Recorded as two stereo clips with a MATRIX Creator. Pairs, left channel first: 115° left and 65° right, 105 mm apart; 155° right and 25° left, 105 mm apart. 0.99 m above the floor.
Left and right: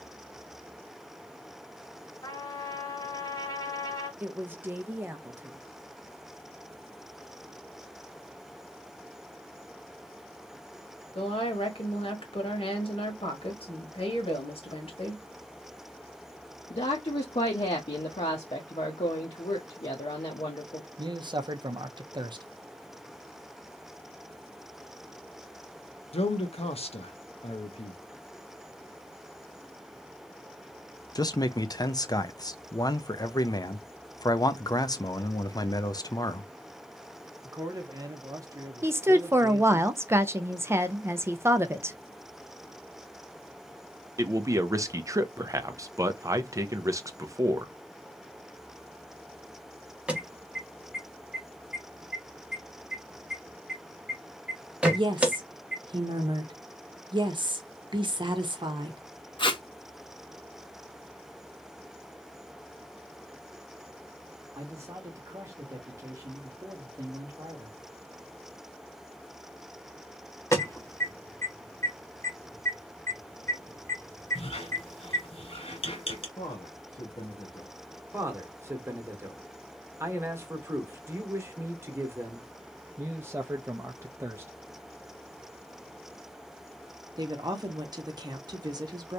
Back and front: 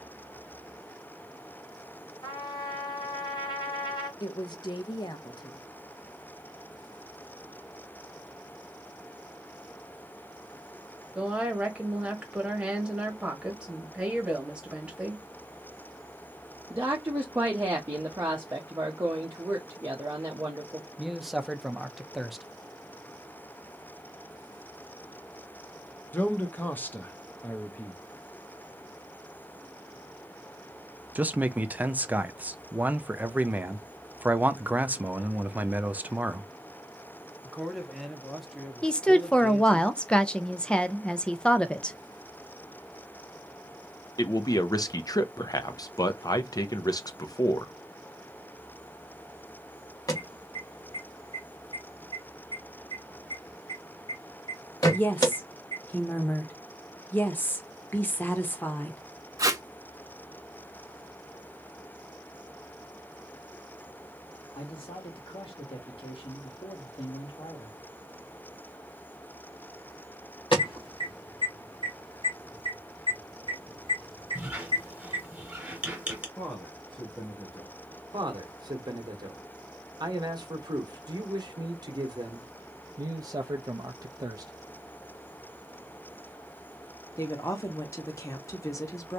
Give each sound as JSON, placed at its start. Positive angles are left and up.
{"t": 2.2, "sound": "a trumpet", "azimuth_deg": 160, "distance_m": 2.0}
{"t": 4.2, "sound": "a woman speaking", "azimuth_deg": -135, "distance_m": 0.8}
{"t": 11.2, "sound": "a woman speaking", "azimuth_deg": 100, "distance_m": 1.8}
{"t": 16.7, "sound": "a woman speaking", "azimuth_deg": 90, "distance_m": 0.8}
{"t": 21.0, "sound": "a man speaking", "azimuth_deg": -65, "distance_m": 0.6}
{"t": 26.1, "sound": "a man speaking", "azimuth_deg": 130, "distance_m": 0.8}
{"t": 31.1, "sound": "a man speaking", "azimuth_deg": 90, "distance_m": 0.5}
{"t": 37.4, "sound": "a man speaking", "azimuth_deg": -65, "distance_m": 0.8}
{"t": 38.8, "sound": "a woman speaking", "azimuth_deg": -90, "distance_m": 0.5}
{"t": 44.2, "sound": "a man speaking", "azimuth_deg": -120, "distance_m": 0.6}
{"t": 50.1, "sound": "an alarm", "azimuth_deg": -140, "distance_m": 1.2}
{"t": 54.9, "sound": "a woman speaking", "azimuth_deg": -90, "distance_m": 1.0}
{"t": 59.4, "sound": "tape being pulled", "azimuth_deg": 75, "distance_m": 0.6}
{"t": 64.5, "sound": "a man speaking", "azimuth_deg": -125, "distance_m": 1.1}
{"t": 70.5, "sound": "an alarm", "azimuth_deg": 175, "distance_m": 1.5}
{"t": 74.3, "sound": "a squeak", "azimuth_deg": 100, "distance_m": 2.0}
{"t": 76.4, "sound": "a man speaking", "azimuth_deg": 120, "distance_m": 1.1}
{"t": 78.1, "sound": "a man speaking", "azimuth_deg": -10, "distance_m": 1.1}
{"t": 83.0, "sound": "a man speaking", "azimuth_deg": -10, "distance_m": 0.5}
{"t": 87.2, "sound": "a woman speaking", "azimuth_deg": -105, "distance_m": 1.0}